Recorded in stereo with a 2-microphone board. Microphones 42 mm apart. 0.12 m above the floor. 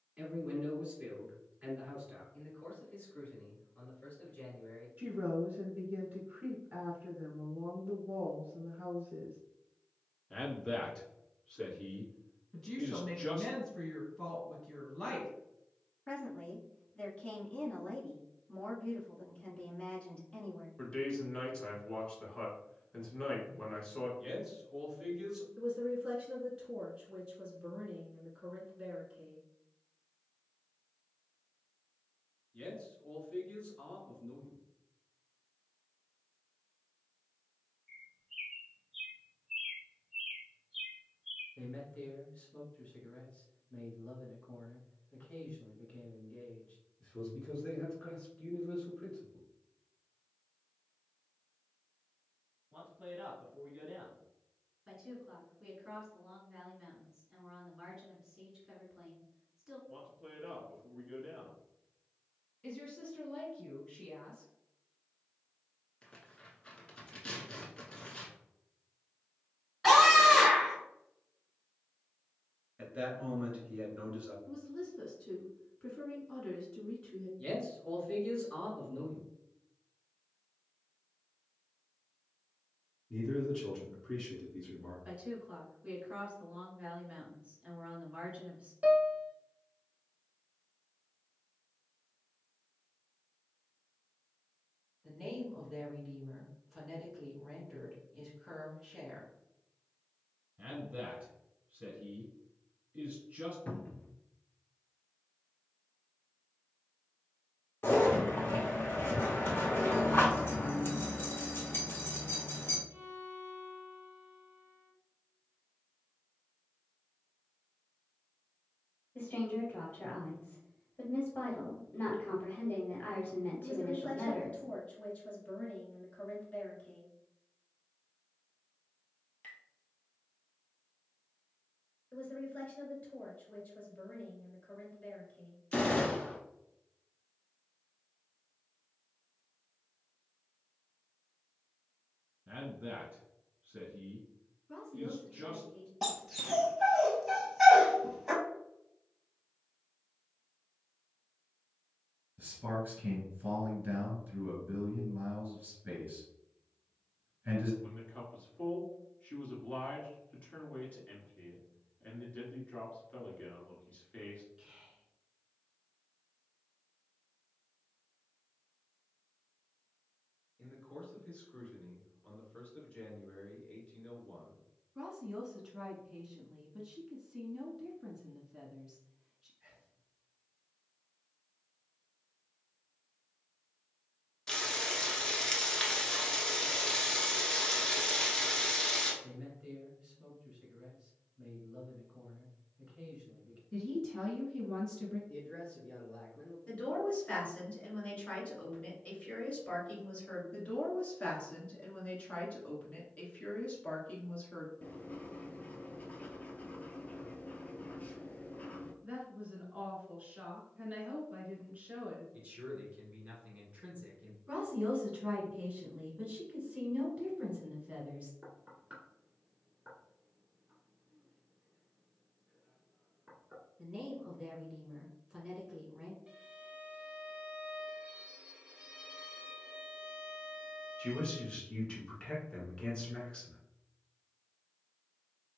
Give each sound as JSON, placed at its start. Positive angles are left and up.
{"t": 0.2, "sound": "a man speaking", "side_deg": -25, "distance_m": 1.6}
{"t": 2.3, "sound": "a man speaking", "side_deg": 45, "distance_m": 1.8}
{"t": 5.0, "sound": "a woman speaking", "side_deg": -35, "distance_m": 1.4}
{"t": 10.3, "sound": "a man speaking", "side_deg": 20, "distance_m": 1.2}
{"t": 12.5, "sound": "a woman speaking", "side_deg": 15, "distance_m": 1.6}
{"t": 16.1, "sound": "a woman speaking", "side_deg": 30, "distance_m": 1.2}
{"t": 20.8, "sound": "a man speaking", "side_deg": 25, "distance_m": 1.4}
{"t": 24.2, "sound": "a man speaking", "side_deg": -10, "distance_m": 1.3}
{"t": 25.6, "sound": "a woman speaking", "side_deg": -20, "distance_m": 1.2}
{"t": 32.5, "sound": "a man speaking", "side_deg": 30, "distance_m": 1.1}
{"t": 37.9, "sound": "a bird", "side_deg": 0, "distance_m": 0.6}
{"t": 41.6, "sound": "a man speaking", "side_deg": 35, "distance_m": 1.5}
{"t": 47.0, "sound": "a man speaking", "side_deg": 20, "distance_m": 1.3}
{"t": 52.7, "sound": "a man speaking", "side_deg": -35, "distance_m": 1.6}
{"t": 54.9, "sound": "a woman speaking", "side_deg": -10, "distance_m": 2.0}
{"t": 59.9, "sound": "a man speaking", "side_deg": -10, "distance_m": 1.5}
{"t": 62.6, "sound": "a woman speaking", "side_deg": 25, "distance_m": 1.9}
{"t": 66.0, "sound": "tearing paper", "side_deg": 30, "distance_m": 0.9}
{"t": 69.8, "sound": "a scream", "side_deg": 0, "distance_m": 1.3}
{"t": 72.8, "sound": "a man speaking", "side_deg": -35, "distance_m": 1.3}
{"t": 74.5, "sound": "a woman speaking", "side_deg": 20, "distance_m": 1.3}
{"t": 77.4, "sound": "a man speaking", "side_deg": 30, "distance_m": 1.6}
{"t": 83.1, "sound": "a man speaking", "side_deg": 10, "distance_m": 1.2}
{"t": 85.0, "sound": "a woman speaking", "side_deg": -30, "distance_m": 1.5}
{"t": 88.8, "sound": "a piano", "side_deg": -35, "distance_m": 0.7}
{"t": 95.0, "sound": "a woman speaking", "side_deg": 0, "distance_m": 1.5}
{"t": 100.6, "sound": "a man speaking", "side_deg": -35, "distance_m": 2.0}
{"t": 103.7, "sound": "a cupboard door", "side_deg": 35, "distance_m": 0.6}
{"t": 107.8, "sound": "a zipper", "side_deg": 65, "distance_m": 1.1}
{"t": 112.9, "sound": "a violin", "side_deg": -75, "distance_m": 0.7}
{"t": 119.2, "sound": "a woman speaking", "side_deg": 45, "distance_m": 1.7}
{"t": 123.6, "sound": "a woman speaking", "side_deg": 35, "distance_m": 1.3}
{"t": 129.4, "sound": "tapping", "side_deg": 45, "distance_m": 1.1}
{"t": 132.1, "sound": "a woman speaking", "side_deg": 40, "distance_m": 1.7}
{"t": 135.7, "sound": "a gunshot", "side_deg": 35, "distance_m": 1.1}
{"t": 142.5, "sound": "a man speaking", "side_deg": -40, "distance_m": 1.9}
{"t": 144.7, "sound": "a woman speaking", "side_deg": 20, "distance_m": 1.2}
{"t": 146.0, "sound": "a dog barking", "side_deg": -5, "distance_m": 1.1}
{"t": 152.4, "sound": "a man speaking", "side_deg": -45, "distance_m": 1.7}
{"t": 157.8, "sound": "a man speaking", "side_deg": 35, "distance_m": 1.5}
{"t": 164.6, "sound": "whispering", "side_deg": -20, "distance_m": 1.3}
{"t": 170.6, "sound": "a man speaking", "side_deg": 30, "distance_m": 1.3}
{"t": 174.9, "sound": "a woman speaking", "side_deg": -10, "distance_m": 1.1}
{"t": 179.6, "sound": "whispering", "side_deg": -35, "distance_m": 1.8}
{"t": 184.5, "sound": "frying", "side_deg": 15, "distance_m": 0.8}
{"t": 189.2, "sound": "a man speaking", "side_deg": -25, "distance_m": 1.6}
{"t": 193.7, "sound": "a woman speaking", "side_deg": 15, "distance_m": 1.4}
{"t": 195.3, "sound": "a man speaking", "side_deg": 20, "distance_m": 1.8}
{"t": 196.7, "sound": "a woman speaking", "side_deg": 35, "distance_m": 2.0}
{"t": 200.5, "sound": "a woman speaking", "side_deg": 35, "distance_m": 1.2}
{"t": 204.8, "sound": "writing", "side_deg": 40, "distance_m": 0.5}
{"t": 209.0, "sound": "a woman speaking", "side_deg": -35, "distance_m": 1.3}
{"t": 212.3, "sound": "a man speaking", "side_deg": -40, "distance_m": 1.6}
{"t": 214.5, "sound": "a woman speaking", "side_deg": -35, "distance_m": 1.7}
{"t": 218.4, "sound": "knocking", "side_deg": -30, "distance_m": 1.4}
{"t": 223.8, "sound": "a woman speaking", "side_deg": -15, "distance_m": 1.1}
{"t": 226.3, "sound": "a violin", "side_deg": -25, "distance_m": 0.8}
{"t": 231.0, "sound": "a man speaking", "side_deg": 25, "distance_m": 1.2}